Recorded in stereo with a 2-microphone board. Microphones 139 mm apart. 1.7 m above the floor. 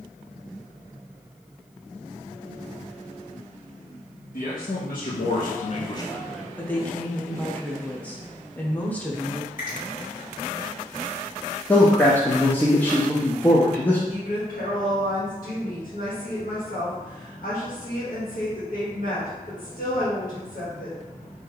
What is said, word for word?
The excellent Mister Morris was an Englishman. But they came in by privilege, and most of them were... Fellow craftsmen will see that she's looking forward to this. Even if parallel lines do meet, and I see it myself, I shall see it and say that they've met, but still I won't accept it.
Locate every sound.
4.3 s a man speaking: 80° left, 1.2 m; by 6.5 s 5° right (ahead or behind), 0.6 m
6.5 s a woman speaking: 10° left (ahead or behind), 0.9 m
9.6 s a finger snap: 70° left (ahead or behind), 1.9 m
11.7 s a man speaking: 15° left (ahead or behind), 0.5 m
14.1 s a woman speaking: 75° left (ahead or behind), 1.5 m